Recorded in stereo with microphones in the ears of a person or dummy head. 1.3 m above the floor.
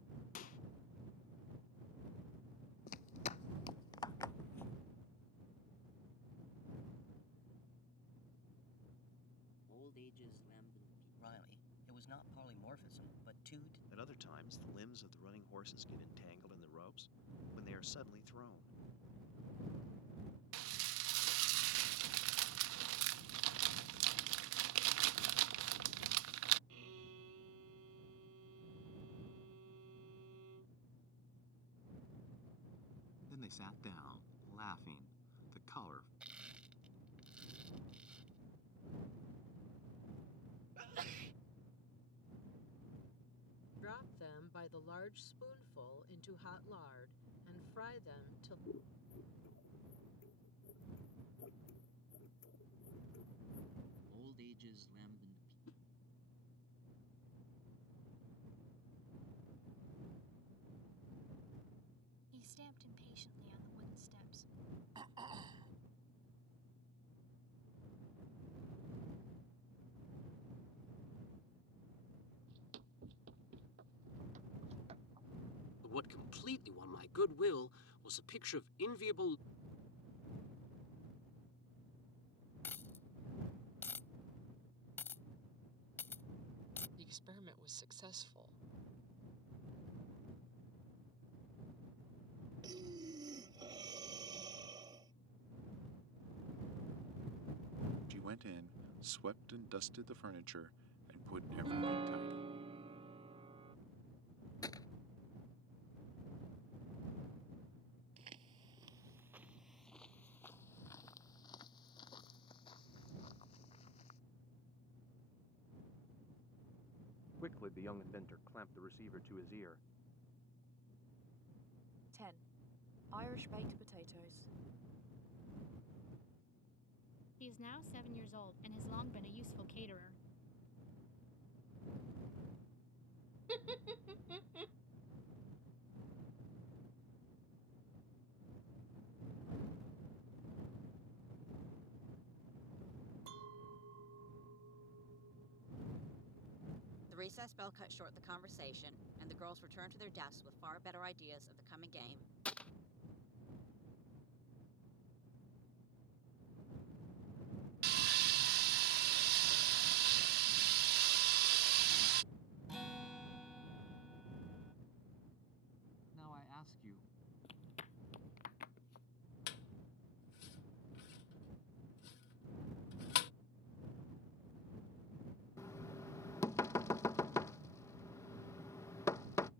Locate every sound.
0.3 s a microwave: 35° left (ahead or behind)
2.9 s footsteps: 45° left (ahead or behind); by 4.7 s 10° left (ahead or behind)
9.7 s a man speaking: 40° left (ahead or behind)
11.2 s a man speaking: 45° left (ahead or behind)
13.9 s a man speaking: 70° left (ahead or behind)
20.5 s dishes clattering: 75° right (ahead or behind)
26.7 s a violin: 75° right (ahead or behind)
33.3 s a man speaking: 15° left (ahead or behind)
36.2 s crushing: centre (ahead or behind)
40.8 s a sneeze: 35° right (ahead or behind)
43.8 s a woman speaking: 80° left
48.7 s scissors: 60° left (ahead or behind)
54.1 s a man speaking: 50° right (ahead or behind)
55.7 s a whoosh: 65° left (ahead or behind)
62.3 s a woman speaking: 75° right (ahead or behind)
65.0 s throat clearing: 15° right (ahead or behind)
72.5 s running footsteps: 50° right (ahead or behind); by 75.7 s 20° right (ahead or behind)
75.8 s a man speaking: 90° left
82.6 s a dropped coin: 10° left (ahead or behind)
87.0 s a woman speaking: 15° right (ahead or behind)
92.6 s breathing: 15° right (ahead or behind)
98.1 s a man speaking: 70° right (ahead or behind)
101.5 s a piano: 25° right (ahead or behind)
104.6 s a gunshot: 15° left (ahead or behind)
108.2 s footsteps: 30° right (ahead or behind); by 114.2 s 35° left (ahead or behind)
117.4 s a man speaking: 10° left (ahead or behind)
122.1 s a woman speaking: 10° right (ahead or behind)
127.4 s a woman speaking: 35° left (ahead or behind)
133.5 s laughter: 5° right (ahead or behind)
143.3 s a clink: 65° right (ahead or behind)
147.1 s a woman speaking: 10° right (ahead or behind)
152.4 s a gunshot: 5° left (ahead or behind)
157.8 s sawing: 45° right (ahead or behind)
162.7 s a guitar: centre (ahead or behind)
166.1 s a man speaking: 5° left (ahead or behind)
167.4 s footsteps: 25° left (ahead or behind); by 169.1 s 50° left (ahead or behind)
169.5 s a squeak: 50° left (ahead or behind)
175.6 s knocking: 15° left (ahead or behind)